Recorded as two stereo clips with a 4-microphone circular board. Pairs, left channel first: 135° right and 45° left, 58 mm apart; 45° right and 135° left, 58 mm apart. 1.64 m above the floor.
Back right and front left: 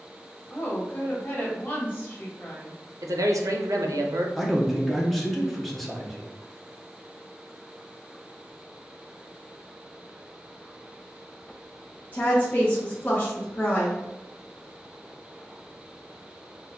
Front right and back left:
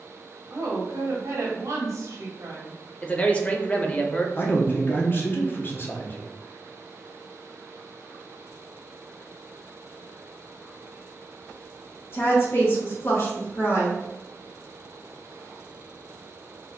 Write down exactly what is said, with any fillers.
Oh, go to bed at once, she cried. It's a very strange remedy, Edward. I don't think I'm suited for society. Tad's face was flushed with pride.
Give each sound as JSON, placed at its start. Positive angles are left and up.
{"t": 0.5, "sound": "a woman speaking", "azimuth_deg": 165, "distance_m": 1.2}
{"t": 3.0, "sound": "a man speaking", "azimuth_deg": 25, "distance_m": 0.5}
{"t": 4.4, "sound": "a man speaking", "azimuth_deg": -50, "distance_m": 0.7}
{"t": 12.1, "sound": "a woman speaking", "azimuth_deg": -80, "distance_m": 0.6}